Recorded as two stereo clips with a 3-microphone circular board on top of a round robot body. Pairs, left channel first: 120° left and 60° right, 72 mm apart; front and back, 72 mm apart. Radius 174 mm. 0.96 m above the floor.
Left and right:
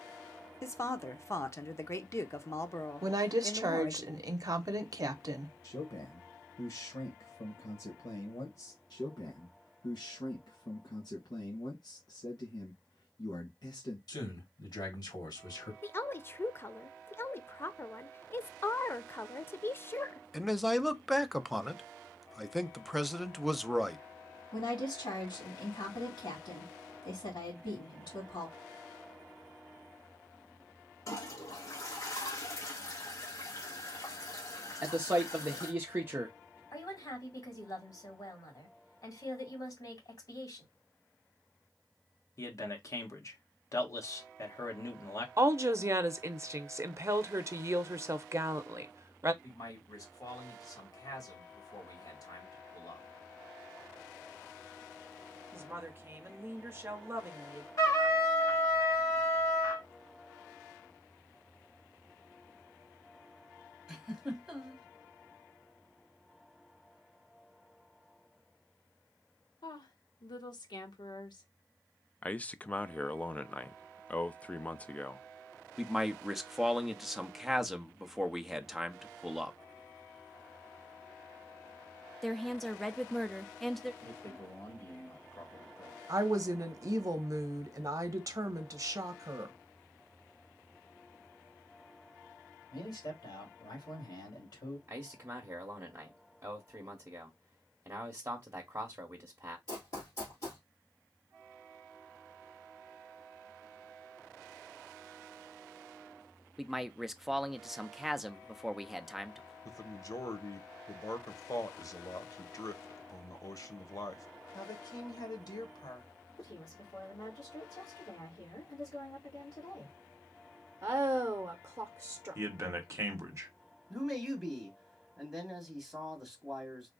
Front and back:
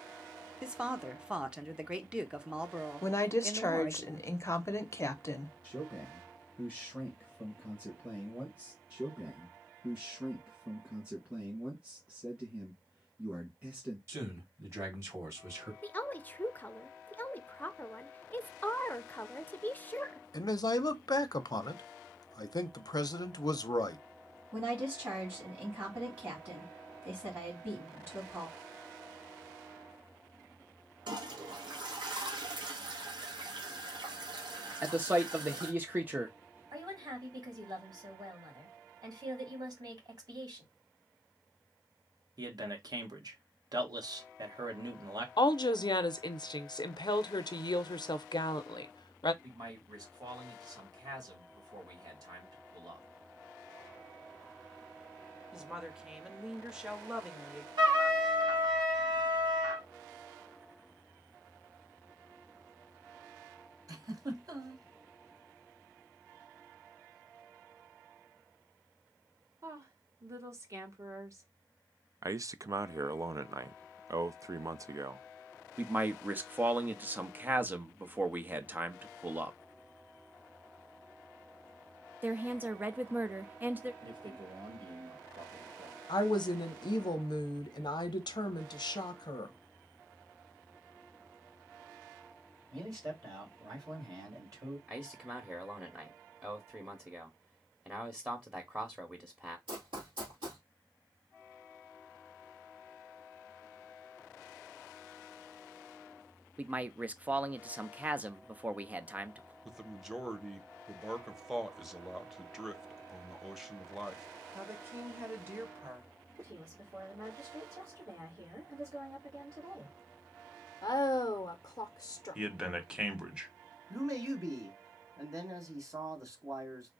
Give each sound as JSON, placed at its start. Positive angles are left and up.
{"t": 0.6, "sound": "a woman speaking", "azimuth_deg": 110, "distance_m": 0.7}
{"t": 3.0, "sound": "a woman speaking", "azimuth_deg": -45, "distance_m": 0.8}
{"t": 5.6, "sound": "a man speaking", "azimuth_deg": 105, "distance_m": 0.9}
{"t": 8.9, "sound": "a man speaking", "azimuth_deg": 110, "distance_m": 1.6}
{"t": 14.1, "sound": "a man speaking", "azimuth_deg": 130, "distance_m": 2.5}
{"t": 15.8, "sound": "a woman speaking", "azimuth_deg": 65, "distance_m": 0.5}
{"t": 20.3, "sound": "a man speaking", "azimuth_deg": 30, "distance_m": 0.6}
{"t": 24.5, "sound": "a woman speaking", "azimuth_deg": 120, "distance_m": 2.0}
{"t": 31.1, "sound": "a toilet flushing", "azimuth_deg": 165, "distance_m": 0.8}
{"t": 34.8, "sound": "a man speaking", "azimuth_deg": -115, "distance_m": 0.6}
{"t": 36.7, "sound": "a woman speaking", "azimuth_deg": 150, "distance_m": 2.5}
{"t": 42.4, "sound": "a man speaking", "azimuth_deg": 160, "distance_m": 1.2}
{"t": 45.4, "sound": "a woman speaking", "azimuth_deg": -10, "distance_m": 0.6}
{"t": 49.4, "sound": "a man speaking", "azimuth_deg": 150, "distance_m": 2.5}
{"t": 55.5, "sound": "a woman speaking", "azimuth_deg": -100, "distance_m": 1.0}
{"t": 57.8, "sound": "a trumpet", "azimuth_deg": 165, "distance_m": 1.1}
{"t": 63.9, "sound": "a giggle", "azimuth_deg": -140, "distance_m": 1.1}
{"t": 69.6, "sound": "a woman speaking", "azimuth_deg": 135, "distance_m": 1.0}
{"t": 72.2, "sound": "a man speaking", "azimuth_deg": -175, "distance_m": 0.5}
{"t": 75.8, "sound": "a man speaking", "azimuth_deg": -145, "distance_m": 0.8}
{"t": 82.2, "sound": "a woman speaking", "azimuth_deg": -155, "distance_m": 0.6}
{"t": 84.0, "sound": "a man speaking", "azimuth_deg": 180, "distance_m": 1.2}
{"t": 86.1, "sound": "a woman speaking", "azimuth_deg": -20, "distance_m": 0.8}
{"t": 92.7, "sound": "a man speaking", "azimuth_deg": 140, "distance_m": 2.0}
{"t": 94.9, "sound": "a man speaking", "azimuth_deg": -105, "distance_m": 1.1}
{"t": 99.7, "sound": "running footsteps", "azimuth_deg": 165, "distance_m": 1.3}
{"t": 106.6, "sound": "a man speaking", "azimuth_deg": -140, "distance_m": 0.6}
{"t": 109.7, "sound": "a man speaking", "azimuth_deg": 95, "distance_m": 0.9}
{"t": 114.5, "sound": "a woman speaking", "azimuth_deg": 125, "distance_m": 1.4}
{"t": 116.4, "sound": "a woman speaking", "azimuth_deg": 145, "distance_m": 1.6}
{"t": 120.8, "sound": "a woman speaking", "azimuth_deg": -20, "distance_m": 0.7}
{"t": 122.3, "sound": "a man speaking", "azimuth_deg": -100, "distance_m": 1.1}
{"t": 123.9, "sound": "a man speaking", "azimuth_deg": -145, "distance_m": 1.3}